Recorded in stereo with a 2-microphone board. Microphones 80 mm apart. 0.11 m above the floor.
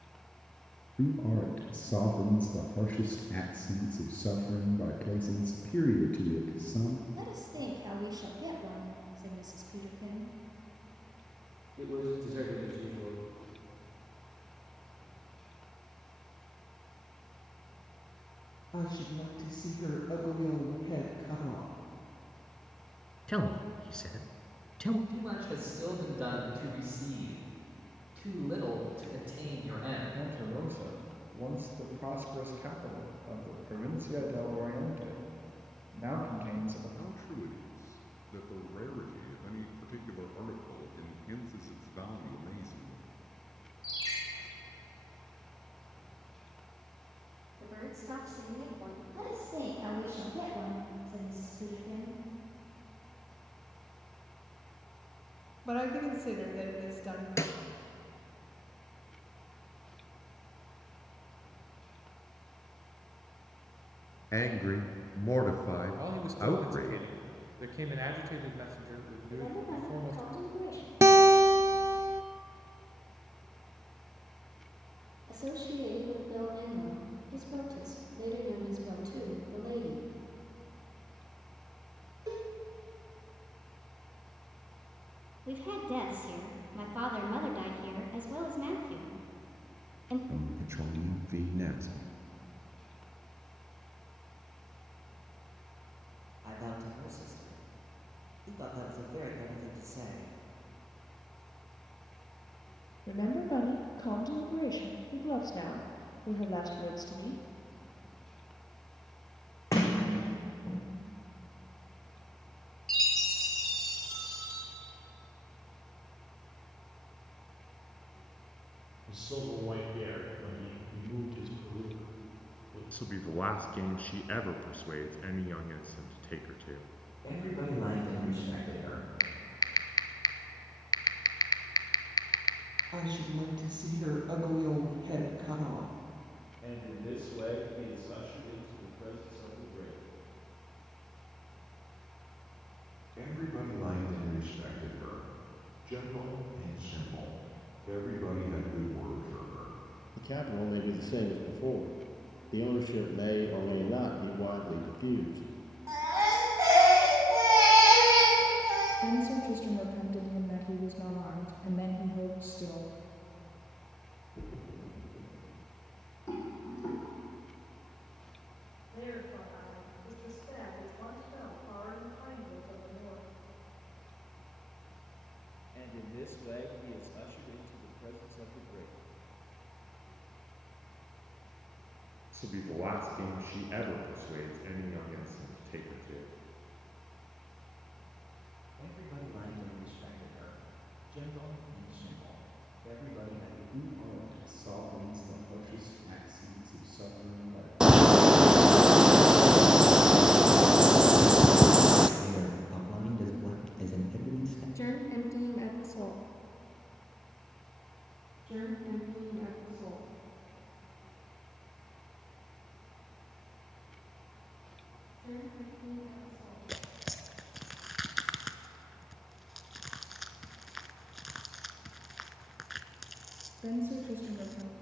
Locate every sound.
1.0 s a man speaking: 20° left (ahead or behind), 1.6 m
7.2 s a woman speaking: 50° right (ahead or behind), 2.5 m
11.8 s a man speaking: 50° right (ahead or behind), 7 m
18.7 s a woman speaking: 50° left (ahead or behind), 1.9 m
23.3 s a man speaking: 10° left (ahead or behind), 1.2 m
25.1 s a man speaking: 20° right (ahead or behind), 5.5 m
30.1 s a man speaking: 25° right (ahead or behind), 2.5 m
37.0 s a man speaking: 40° left (ahead or behind), 1.7 m
43.8 s a ringtone: 45° left (ahead or behind), 3 m
47.6 s a woman speaking: 40° right (ahead or behind), 5.5 m
49.1 s a woman speaking: 30° right (ahead or behind), 4 m
55.6 s a woman speaking: centre (ahead or behind), 3.5 m
57.4 s a snare drum: 35° left (ahead or behind), 1.0 m
64.3 s a man speaking: 40° left (ahead or behind), 1.3 m
66.0 s a man speaking: 45° right (ahead or behind), 1.8 m
69.3 s a woman speaking: 35° left (ahead or behind), 2.5 m
71.0 s a guitar: 40° right (ahead or behind), 0.6 m
75.3 s a woman speaking: 50° right (ahead or behind), 4 m
82.3 s a cowbell: 45° right (ahead or behind), 4 m
85.5 s a woman speaking: 20° right (ahead or behind), 3 m
90.3 s a man speaking: 35° right (ahead or behind), 1.5 m
96.4 s a man speaking: 40° right (ahead or behind), 4 m
103.1 s a woman speaking: 55° left (ahead or behind), 2 m
109.7 s a sliding door: 35° left (ahead or behind), 3 m
112.9 s a chime: 5° left (ahead or behind), 3 m
119.1 s a man speaking: 5° right (ahead or behind), 5 m
122.9 s a man speaking: 20° left (ahead or behind), 1.1 m
127.2 s a man speaking: 45° left (ahead or behind), 7 m
129.2 s typing on a keyboard: 55° left (ahead or behind), 0.8 m
132.9 s a woman speaking: 65° right (ahead or behind), 3.5 m
136.6 s a man speaking: 15° left (ahead or behind), 7 m
143.2 s a man speaking: 10° right (ahead or behind), 6.5 m
150.2 s a man speaking: 55° left (ahead or behind), 2 m
155.9 s a baby crying: 30° right (ahead or behind), 5 m
159.0 s a woman speaking: 25° left (ahead or behind), 2.5 m
164.4 s a splash: 20° left (ahead or behind), 0.7 m
166.3 s a rattle: 30° left (ahead or behind), 5.5 m
168.9 s a woman speaking: 45° left (ahead or behind), 7.5 m
175.8 s a man speaking: 30° left (ahead or behind), 2.5 m
182.3 s a man speaking: 30° right (ahead or behind), 1.7 m
188.8 s a man speaking: 15° right (ahead or behind), 5 m
193.7 s a man speaking: 65° right (ahead or behind), 5.5 m
197.8 s a bird: 10° right (ahead or behind), 0.6 m
202.2 s a man speaking: 5° left (ahead or behind), 3.5 m
204.8 s a woman speaking: 40° left (ahead or behind), 2 m
208.5 s a woman speaking: 10° right (ahead or behind), 3.5 m
215.2 s a woman speaking: 10° left (ahead or behind), 7 m
216.7 s tearing paper: centre (ahead or behind), 0.6 m
223.6 s a woman speaking: 30° right (ahead or behind), 1.5 m